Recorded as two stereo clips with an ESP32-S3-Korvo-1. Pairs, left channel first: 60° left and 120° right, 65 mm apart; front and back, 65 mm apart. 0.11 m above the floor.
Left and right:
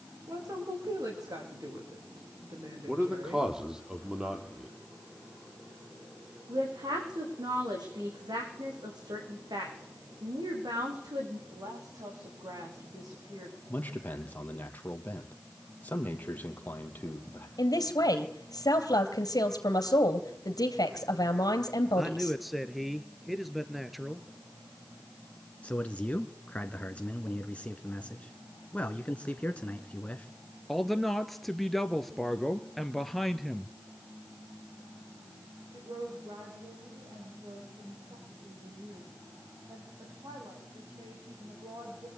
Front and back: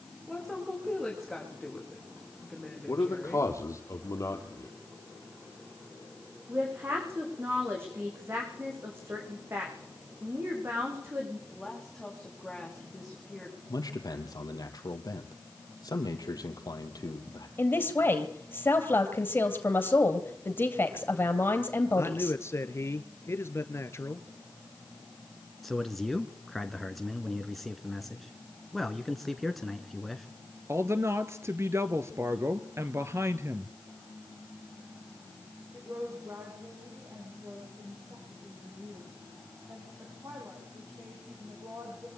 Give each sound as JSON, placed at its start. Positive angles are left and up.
{"t": 0.3, "sound": "a woman speaking", "azimuth_deg": -90, "distance_m": 7.0}
{"t": 2.9, "sound": "a man speaking", "azimuth_deg": -40, "distance_m": 3.5}
{"t": 6.5, "sound": "a woman speaking", "azimuth_deg": -125, "distance_m": 8.0}
{"t": 11.5, "sound": "a woman speaking", "azimuth_deg": -95, "distance_m": 9.0}
{"t": 13.7, "sound": "a man speaking", "azimuth_deg": -5, "distance_m": 3.0}
{"t": 17.6, "sound": "a man speaking", "azimuth_deg": 55, "distance_m": 3.0}
{"t": 22.0, "sound": "a man speaking", "azimuth_deg": -30, "distance_m": 1.5}
{"t": 25.6, "sound": "a man speaking", "azimuth_deg": 85, "distance_m": 1.5}
{"t": 30.7, "sound": "a man speaking", "azimuth_deg": 150, "distance_m": 1.6}
{"t": 35.7, "sound": "a woman speaking", "azimuth_deg": -135, "distance_m": 6.5}